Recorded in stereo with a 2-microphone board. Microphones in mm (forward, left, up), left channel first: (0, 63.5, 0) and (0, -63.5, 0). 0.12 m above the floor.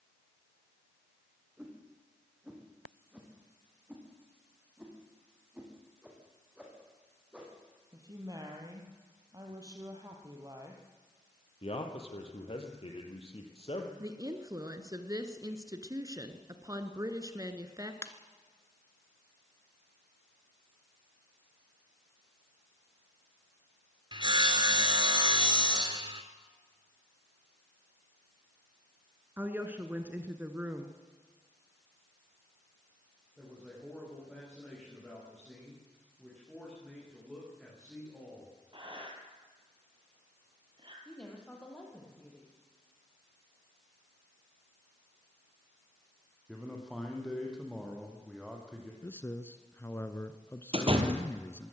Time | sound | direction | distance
1.6 | a whoosh | 10° right (ahead or behind) | 4.5 m
7.9 | a woman speaking | 30° right (ahead or behind) | 3.5 m
11.6 | a man speaking | 45° left (ahead or behind) | 3 m
14.0 | a woman speaking | 30° right (ahead or behind) | 1.5 m
18.0 | a ringtone | 25° left (ahead or behind) | 1.2 m
24.1 | sawing | 35° right (ahead or behind) | 1.5 m
29.4 | a woman speaking | 15° right (ahead or behind) | 1.3 m
33.4 | a man speaking | centre (ahead or behind) | 8 m
38.7 | breathing | 40° right (ahead or behind) | 2.5 m
41.0 | a woman speaking | 10° left (ahead or behind) | 5 m
46.5 | a man speaking | centre (ahead or behind) | 4.5 m
49.0 | a man speaking | 20° left (ahead or behind) | 1.1 m
50.7 | a door slam | 45° right (ahead or behind) | 1.8 m